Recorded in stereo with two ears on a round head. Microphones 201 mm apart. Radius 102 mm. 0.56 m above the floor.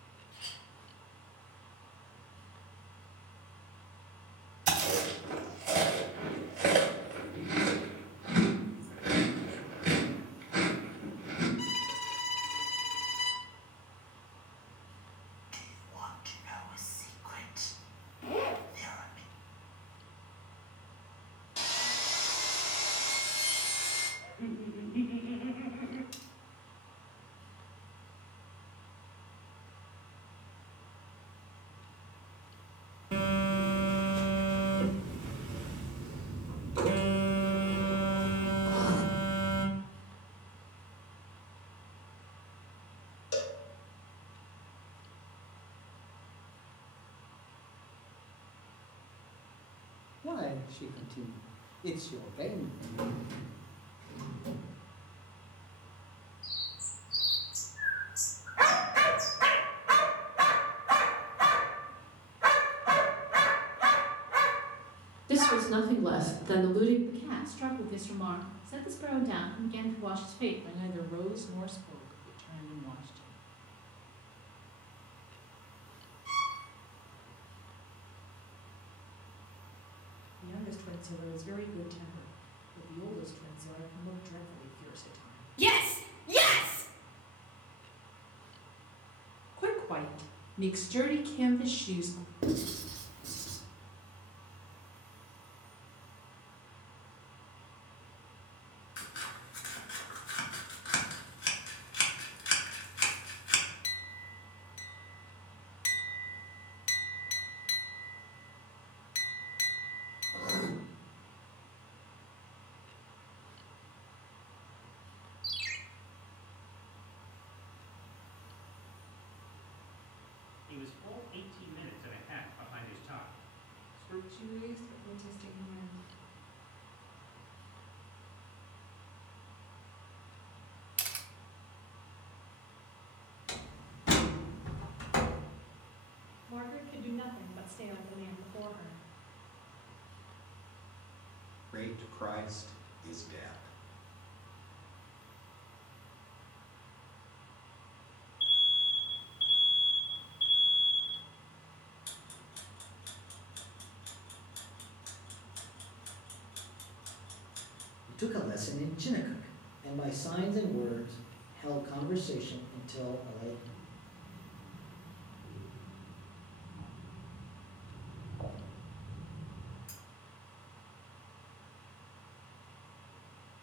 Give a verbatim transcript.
Why, she continued, it's your game. This was nothing less than the looting. The cat, struck with this remark, set the sparrow down and began to wash his face. But neither rose nor spoke, but turned and watched him. The youngest twin sailor is very good-tempered, but the oldest twin sailor can look dreadfully fierce at times. Yes! Yes! Quick White makes sturdy canvas shoes. He was full eighteen minutes and a half behind his time. Scrupulous but protesting hand. Margaret could do nothing but stare at the man before her. Great Christ is dead. Took a lesson in Chinook, and by signs and words held conversation until a late.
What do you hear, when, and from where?
0.3 s a clink: 30° left (ahead or behind), 2.5 m
4.7 s chewing: 35° right (ahead or behind), 1.6 m
11.6 s a violin: 30° left (ahead or behind), 0.6 m
15.5 s whispering: 5° left (ahead or behind), 1.2 m
18.2 s a zipper: 35° left (ahead or behind), 0.5 m
21.6 s sawing: 25° left (ahead or behind), 0.9 m
24.2 s laughter: 40° left (ahead or behind), 1.2 m
26.1 s cutlery clinking: 75° left (ahead or behind), 1.0 m
33.1 s a phone buzzing: 25° right (ahead or behind), 1.5 m
38.6 s writing: 65° left (ahead or behind), 0.8 m
43.3 s a cowbell: 65° left (ahead or behind), 0.8 m
50.2 s a man speaking: 20° left (ahead or behind), 0.7 m
52.8 s a drawer: 60° right (ahead or behind), 1.1 m
56.4 s a bird: 70° left (ahead or behind), 1.9 m
58.6 s a dog barking: 15° right (ahead or behind), 1.0 m
65.3 s a woman speaking: 15° right (ahead or behind), 1.7 m
67.1 s a woman speaking: 20° right (ahead or behind), 1.7 m
70.6 s a woman speaking: 20° right (ahead or behind), 0.7 m
76.2 s a violin: 55° left (ahead or behind), 2.5 m
80.4 s a woman speaking: 40° left (ahead or behind), 1.3 m
85.6 s a shout: 10° left (ahead or behind), 1.0 m
89.6 s a woman speaking: 25° left (ahead or behind), 1.1 m
92.4 s writing: 35° right (ahead or behind), 1.1 m
99.0 s scissors: 55° left (ahead or behind), 1.0 m
103.8 s a clink: 65° left (ahead or behind), 0.7 m
110.3 s writing: 25° left (ahead or behind), 1.5 m
115.4 s a ringtone: centre (ahead or behind), 0.6 m
120.7 s a man speaking: 55° left (ahead or behind), 2.5 m
124.3 s a woman speaking: 25° left (ahead or behind), 1.9 m
131.0 s a camera shutter: 10° right (ahead or behind), 0.5 m
133.5 s a door slam: 55° left (ahead or behind), 1.1 m
136.5 s a woman speaking: 25° right (ahead or behind), 1.2 m
141.7 s a man speaking: 15° left (ahead or behind), 1.0 m
148.4 s an alarm: 20° left (ahead or behind), 1.0 m
152.1 s ticking: 45° left (ahead or behind), 2 m
158.1 s a man speaking: 35° left (ahead or behind), 1.0 m
163.7 s breathing: 10° right (ahead or behind), 2 m
169.9 s cutlery clinking: 35° left (ahead or behind), 2.5 m